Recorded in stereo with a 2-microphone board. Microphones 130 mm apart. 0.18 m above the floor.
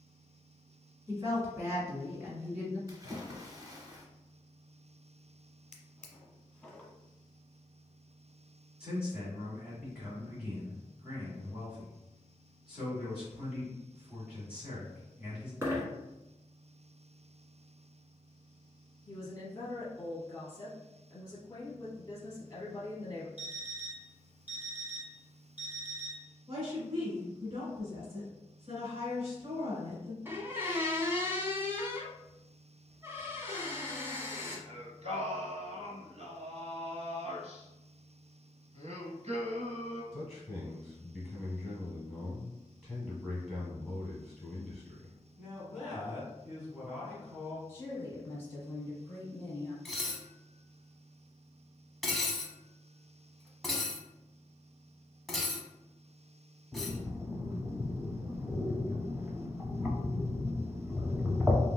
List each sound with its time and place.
1.1 s a woman speaking: 25° right (ahead or behind), 1.8 m; by 2.8 s 10° right (ahead or behind), 2.5 m
2.9 s a splash: 30° right (ahead or behind), 0.9 m
5.7 s a drawer: 10° left (ahead or behind), 1.1 m
8.8 s a man speaking: 10° right (ahead or behind), 1.6 m
15.6 s a dropped coin: 20° right (ahead or behind), 1.0 m
19.1 s a woman speaking: 25° left (ahead or behind), 1.7 m
23.4 s an alarm clock: 45° left (ahead or behind), 1.0 m
26.5 s a woman speaking: 35° right (ahead or behind), 1.8 m
30.2 s a squeak: 15° right (ahead or behind), 0.7 m
34.7 s singing: 60° right (ahead or behind), 1.0 m
40.1 s a man speaking: centre (ahead or behind), 1.4 m
45.4 s a man speaking: 5° right (ahead or behind), 1.8 m
47.7 s a woman speaking: 20° left (ahead or behind), 1.0 m
49.9 s dishes clattering: centre (ahead or behind), 0.7 m
56.7 s breathing: 15° right (ahead or behind), 0.8 m